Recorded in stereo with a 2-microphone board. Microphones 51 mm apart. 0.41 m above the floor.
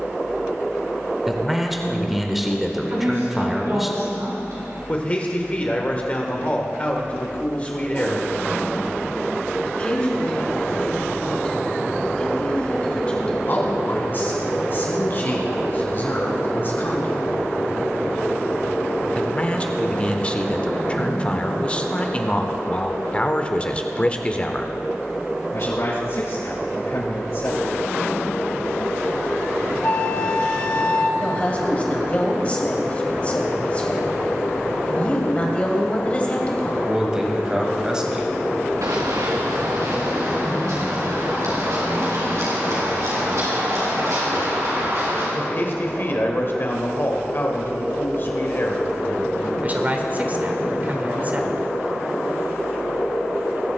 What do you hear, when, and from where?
1.3 s a man speaking: 5° right (ahead or behind), 1.0 m
2.9 s a woman speaking: 75° right (ahead or behind), 4.5 m
4.9 s a man speaking: 25° left (ahead or behind), 1.6 m
9.7 s a woman speaking: 25° left (ahead or behind), 3.5 m
13.5 s a man speaking: 45° left (ahead or behind), 3 m
19.1 s a man speaking: 25° left (ahead or behind), 0.8 m
25.5 s a man speaking: 65° left (ahead or behind), 5 m
29.8 s a flute: 35° left (ahead or behind), 0.9 m
31.2 s a woman speaking: 25° left (ahead or behind), 1.9 m
36.9 s a man speaking: 15° right (ahead or behind), 1.9 m
38.8 s running footsteps: 80° right, 1.9 m; by 45.2 s 70° right (ahead or behind), 8.5 m
45.3 s a man speaking: 45° left (ahead or behind), 1.6 m
49.6 s a man speaking: 30° right (ahead or behind), 1.2 m